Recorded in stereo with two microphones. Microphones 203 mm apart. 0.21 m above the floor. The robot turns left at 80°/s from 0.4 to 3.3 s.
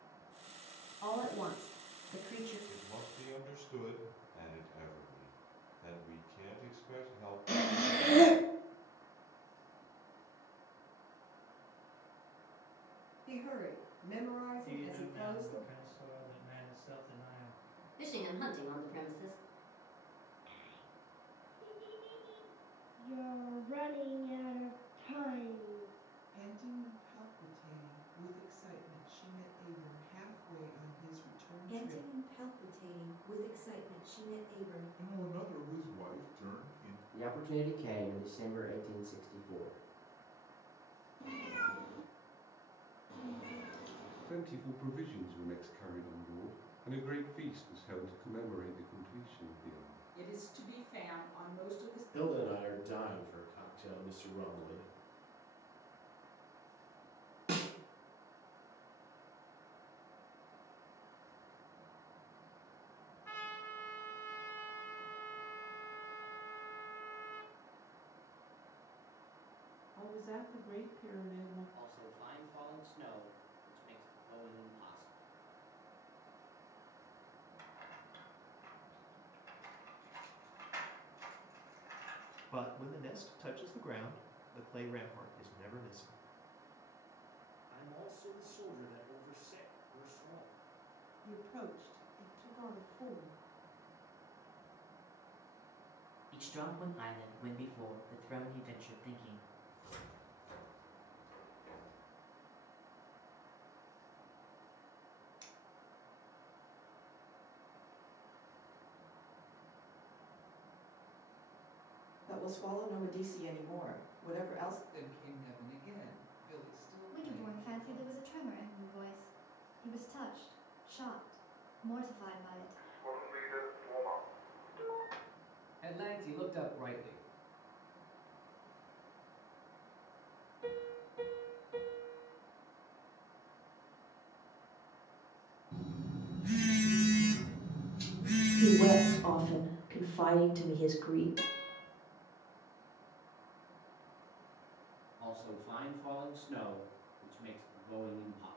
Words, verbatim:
All at once, the creature... It must be understood, and it ever be, that we can't expect help from... He hurried, memorizing as he closed the... kind of soil that man is self-denial. Fishing and hunting on the premises. You're running out of time. Panting and palpitating with excitement, she met Abram halfway on his return trip. Panting and palpitating with excitement, she met Abram. You know, another of his wife turned in... The opportunity came in December eighteen sixty-four. Plentiful provisions were next carried on board, and a great feast was held to commemorate the completion of the ark. It is to be found on most of the... Hilda and I are dying for a cocktail, Mister Romilly. I was at the Great Pyramid one... Also fine falling snow, which makes the going impossible. But when the nest touches the ground, the clay rampart is never missing. I'm also the soldier that overset her song. He approached and took on a form. Each dropped one eyelid when before the throne he ventured thinking. That will swallow no Medici anymore. Whatever else... Then came heaven again. Billy still Winterbourne fancied there was a tremor in her voice. He was touched, shocked, mortified by it. Squadron leader, form up. Atlanti looked up brightly. He wept often, confiding to me his grief. Also fine falling snow, which makes the going impossible.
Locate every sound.
1.0 s a woman speaking: 20° left (ahead or behind), 1.2 m; by 2.6 s 30° right (ahead or behind), 1.2 m
2.7 s a man speaking: centre (ahead or behind), 1.2 m; by 8.4 s 15° left (ahead or behind), 1.2 m
7.5 s breathing: 45° left (ahead or behind), 0.8 m
13.3 s a woman speaking: 40° left (ahead or behind), 1.5 m
14.6 s a man speaking: 55° left (ahead or behind), 2 m
18.0 s a woman speaking: 45° left (ahead or behind), 2.0 m
20.5 s a child speaking: 30° right (ahead or behind), 1.0 m
26.3 s a woman speaking: 5° right (ahead or behind), 1.5 m
31.7 s a woman speaking: 10° left (ahead or behind), 1.5 m
35.0 s a man speaking: 35° right (ahead or behind), 1.6 m
37.1 s a man speaking: 25° left (ahead or behind), 1.9 m
41.2 s a cat meowing: 25° left (ahead or behind), 1.0 m
44.3 s a man speaking: 5° left (ahead or behind), 1.8 m
50.1 s a woman speaking: 25° left (ahead or behind), 1.9 m
52.1 s a man speaking: 45° left (ahead or behind), 2.0 m
57.5 s a snare drum: 55° right (ahead or behind), 0.9 m
63.2 s a trumpet: 15° left (ahead or behind), 0.6 m
70.0 s a woman speaking: 10° left (ahead or behind), 1.4 m
71.7 s a man speaking: 40° right (ahead or behind), 1.2 m
77.6 s keys jangling: 15° right (ahead or behind), 1.0 m
82.5 s a man speaking: 5° left (ahead or behind), 1.1 m
87.7 s a man speaking: 50° right (ahead or behind), 1.8 m
91.2 s a woman speaking: 15° right (ahead or behind), 0.9 m
96.3 s a man speaking: 5° right (ahead or behind), 1.7 m
99.7 s a cupboard door: 40° left (ahead or behind), 1.4 m
105.4 s scissors: 20° right (ahead or behind), 1.0 m
112.3 s a woman speaking: 30° left (ahead or behind), 1.6 m
114.9 s a woman speaking: 20° left (ahead or behind), 1.4 m
117.1 s a woman speaking: 20° left (ahead or behind), 1.1 m
122.8 s a man speaking: 20° right (ahead or behind), 1.3 m
125.8 s a man speaking: 10° right (ahead or behind), 1.1 m
130.6 s a piano: 25° right (ahead or behind), 1.5 m
135.7 s a phone buzzing: 55° right (ahead or behind), 2 m
138.6 s a woman speaking: 20° left (ahead or behind), 1.3 m
141.4 s a guitar: 60° left (ahead or behind), 1.7 m
145.2 s a man speaking: 40° right (ahead or behind), 1.9 m